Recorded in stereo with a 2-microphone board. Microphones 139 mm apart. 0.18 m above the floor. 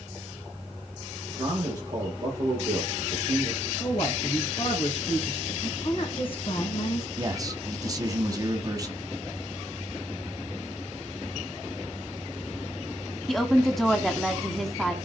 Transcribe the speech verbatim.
Ron is called Buffalo Bill. The king of... So what? He's barbarous people. You cannot describe my... Yes, his decision was irreversible. He opened the door that led to his side.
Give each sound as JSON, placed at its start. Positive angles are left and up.
{"t": 1.3, "sound": "a man speaking", "side_deg": -30, "distance_m": 5.0}
{"t": 3.8, "sound": "a man speaking", "side_deg": 55, "distance_m": 3.0}
{"t": 5.6, "sound": "a woman speaking", "side_deg": 45, "distance_m": 1.7}
{"t": 7.2, "sound": "a man speaking", "side_deg": -25, "distance_m": 1.4}
{"t": 13.3, "sound": "a woman speaking", "side_deg": 0, "distance_m": 1.3}